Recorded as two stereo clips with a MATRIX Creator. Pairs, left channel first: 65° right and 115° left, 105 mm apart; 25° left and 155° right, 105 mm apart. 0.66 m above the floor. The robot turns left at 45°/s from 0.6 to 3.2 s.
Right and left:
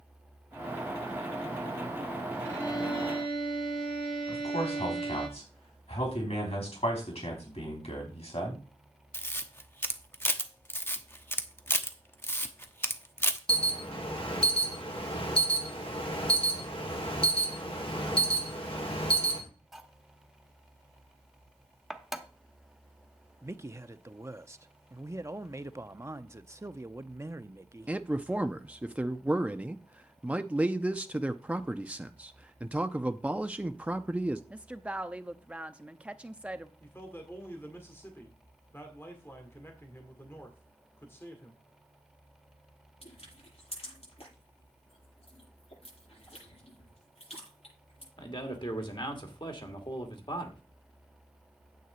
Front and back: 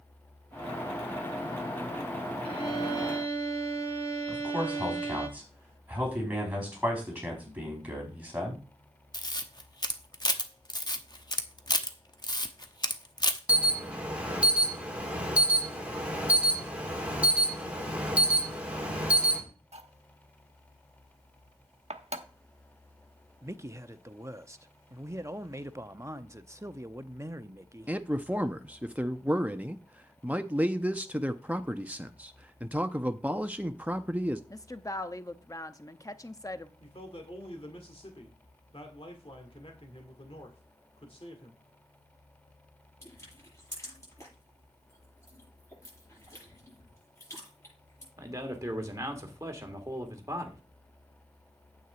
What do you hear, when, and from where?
2.4 s a violin: straight ahead, 7.5 m; by 5.3 s 35° right, 7.5 m
4.3 s a man speaking: 85° right, 4.5 m
9.1 s a camera shutter: 10° right, 1.0 m
13.5 s an alarm: 80° right, 2.5 m
19.7 s cutlery clinking: 160° right, 1.0 m
23.4 s a man speaking: 160° left, 0.6 m
27.9 s a man speaking: 160° left, 0.6 m
34.5 s a woman speaking: 40° left, 0.7 m
36.8 s a man speaking: straight ahead, 1.7 m
43.0 s crushing: 40° right, 8.5 m
48.2 s a man speaking: 100° right, 2 m